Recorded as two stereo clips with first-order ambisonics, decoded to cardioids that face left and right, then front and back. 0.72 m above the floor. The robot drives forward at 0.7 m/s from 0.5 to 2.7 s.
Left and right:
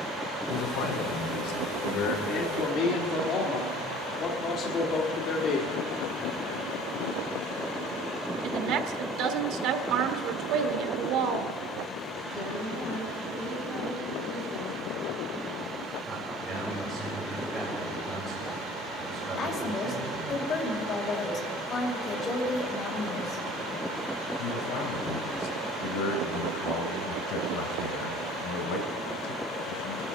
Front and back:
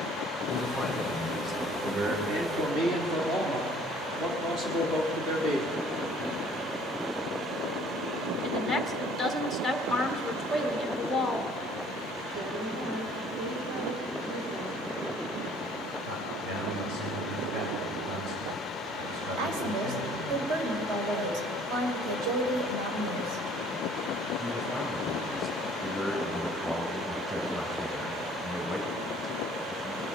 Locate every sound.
0.5 s a man speaking: 90° left, 1.8 m; by 2.2 s 125° left, 2 m
2.3 s a man speaking: 125° left, 1.4 m; by 5.8 s 135° left, 1.6 m
8.4 s a woman speaking: 95° right, 1.2 m
12.3 s a woman speaking: 165° left, 2 m
16.1 s a man speaking: 165° right, 4 m
19.3 s a woman speaking: 150° left, 2.5 m
24.4 s a man speaking: 100° left, 3 m